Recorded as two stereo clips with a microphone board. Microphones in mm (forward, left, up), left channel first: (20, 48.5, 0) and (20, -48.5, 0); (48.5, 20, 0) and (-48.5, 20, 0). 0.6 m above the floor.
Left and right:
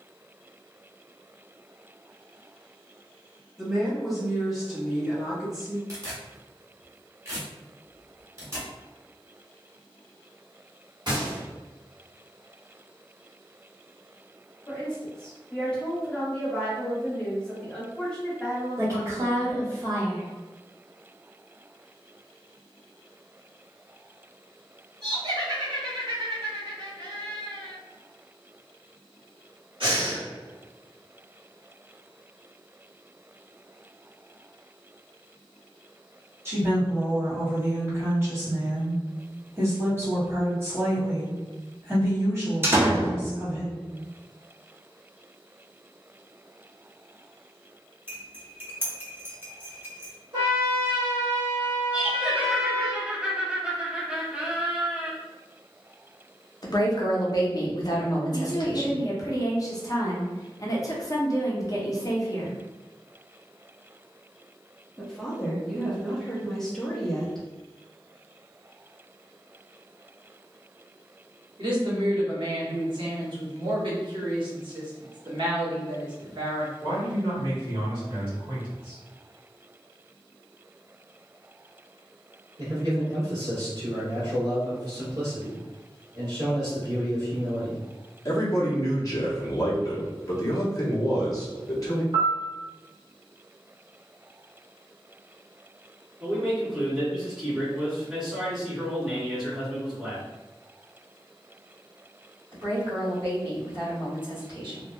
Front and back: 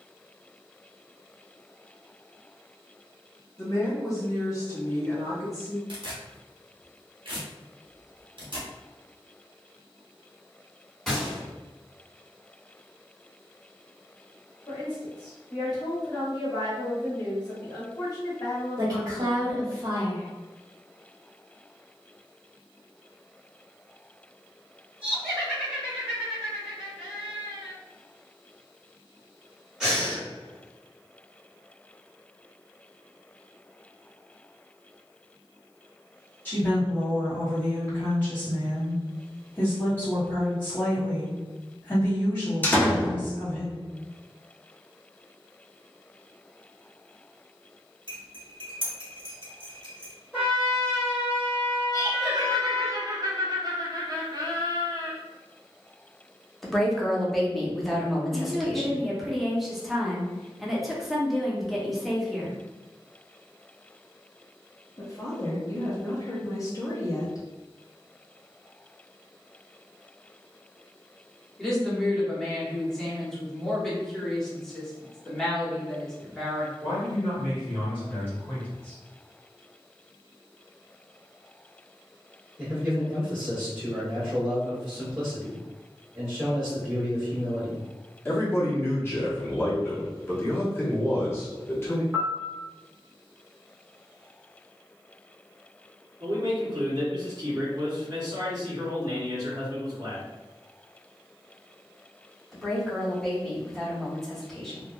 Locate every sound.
3.6 s a woman speaking: 5° right, 1.0 m
5.9 s tearing paper: 145° right, 1.0 m
11.1 s a gunshot: 85° right, 1.4 m
14.7 s a woman speaking: 10° left, 1.3 m
18.8 s a woman speaking: 140° right, 1.0 m
25.0 s laughter: 105° right, 1.8 m
29.8 s breathing: 95° right, 1.5 m
36.5 s a woman speaking: 50° right, 1.3 m
42.6 s a door slam: 50° right, 0.7 m
48.1 s cutlery clinking: 155° right, 0.9 m
50.3 s a trumpet: 105° right, 1.7 m
51.9 s laughter: 165° right, 0.7 m
56.6 s a woman speaking: 85° left, 0.7 m
58.3 s a woman speaking: 90° left, 0.6 m
65.0 s a woman speaking: 5° left, 0.8 m
71.6 s a woman speaking: 85° right, 1.1 m
76.8 s a man speaking: 75° right, 1.2 m
82.6 s a man speaking: 110° right, 1.7 m
88.2 s a man speaking: 55° left, 0.9 m
92.1 s a piano: 115° right, 0.9 m
96.2 s a man speaking: 165° right, 1.6 m
102.5 s a woman speaking: 85° right, 1.3 m